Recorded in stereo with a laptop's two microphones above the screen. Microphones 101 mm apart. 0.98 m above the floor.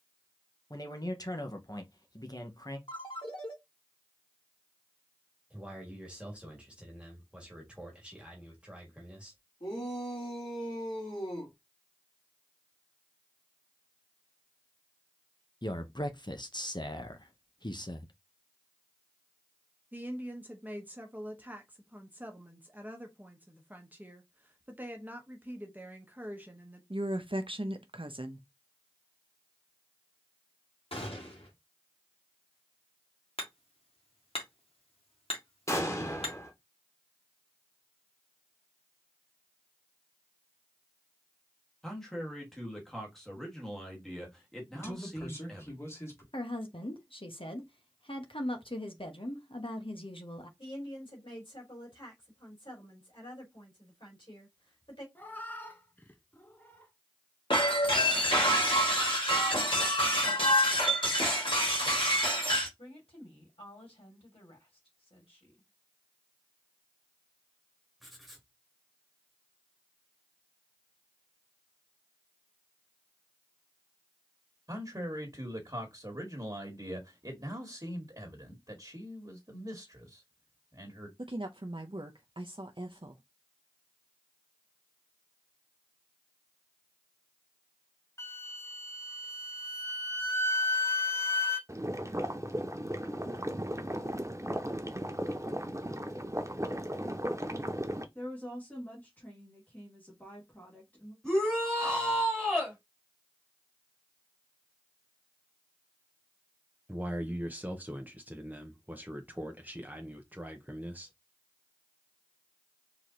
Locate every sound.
0.7 s a man speaking: 40° left (ahead or behind), 1.0 m
2.9 s a ringtone: 60° left (ahead or behind), 2 m
5.5 s a man speaking: 10° right (ahead or behind), 1.7 m
9.6 s a shout: 60° left (ahead or behind), 2.5 m
15.6 s a man speaking: 50° left (ahead or behind), 0.8 m
19.9 s a woman speaking: 15° right (ahead or behind), 0.9 m
26.9 s a woman speaking: 65° right (ahead or behind), 0.7 m
30.9 s a gunshot: 80° left, 2 m
33.4 s hammering: 75° left (ahead or behind), 1.6 m
35.7 s an explosion: 30° left (ahead or behind), 0.9 m
41.8 s a man speaking: 5° left (ahead or behind), 1.4 m
44.7 s a man speaking: 25° left (ahead or behind), 1.8 m
46.3 s a woman speaking: 65° left (ahead or behind), 1.1 m
50.6 s a woman speaking: 55° left (ahead or behind), 3.5 m
55.1 s a cat meowing: 15° left (ahead or behind), 0.9 m
57.5 s breaking glass: 60° left (ahead or behind), 2.0 m
62.8 s a woman speaking: 70° left (ahead or behind), 2.5 m
68.0 s writing: centre (ahead or behind), 1.4 m
74.7 s a man speaking: 40° right (ahead or behind), 1.6 m
81.2 s a woman speaking: 60° right (ahead or behind), 0.5 m
88.2 s a flute: 30° left (ahead or behind), 1.1 m
91.7 s boiling: 30° right (ahead or behind), 0.6 m
98.2 s a woman speaking: 15° left (ahead or behind), 1.7 m
101.2 s a shout: 5° left (ahead or behind), 3 m
106.9 s a man speaking: 15° right (ahead or behind), 0.8 m